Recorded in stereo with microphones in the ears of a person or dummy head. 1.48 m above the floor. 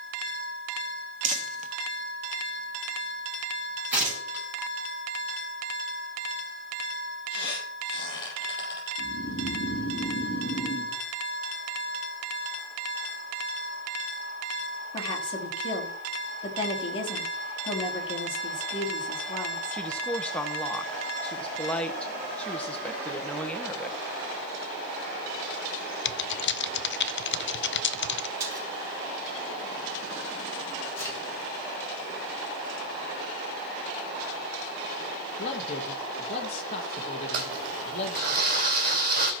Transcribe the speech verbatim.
Perhaps he'll be killed, but then if he isn't, he'll never give us these beauties as wives. She discoursed on Locke. She was polite. She was suspected of knowing Arabic. Blood buildup. Blood stopped to build it up. Blood.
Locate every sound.
1.2 s crumpling: 40° right (ahead or behind), 0.9 m
3.9 s tearing paper: 10° right (ahead or behind), 5 m
7.3 s a squeak: 25° left (ahead or behind), 5.5 m
9.0 s snoring: 35° left (ahead or behind), 2.5 m
14.9 s a woman speaking: 35° left (ahead or behind), 3 m
19.7 s a woman speaking: 5° left (ahead or behind), 0.7 m
26.1 s typing on a keyboard: 55° left (ahead or behind), 0.5 m
28.4 s a splash: 15° right (ahead or behind), 5 m
31.0 s a crack: 20° left (ahead or behind), 7 m
35.4 s a man speaking: 40° left (ahead or behind), 1.5 m
37.3 s crumpling: 60° right (ahead or behind), 2.5 m